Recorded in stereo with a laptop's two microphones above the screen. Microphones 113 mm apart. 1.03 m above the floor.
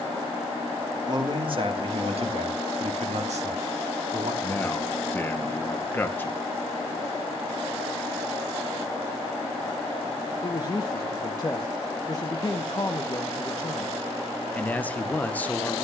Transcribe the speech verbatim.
Logan and sadly he went to bed, but he could not sleep. For what now, damn you, I've got you. It was useless to protest, for she became calm again to the turn. And as he was, so were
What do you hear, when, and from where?
1.1 s a man speaking: 40° right (ahead or behind), 1.4 m; by 4.3 s 75° right (ahead or behind), 2 m
4.4 s a man speaking: 20° left (ahead or behind), 0.7 m
10.4 s a man speaking: 30° left (ahead or behind), 0.8 m
14.6 s a man speaking: 15° left (ahead or behind), 0.7 m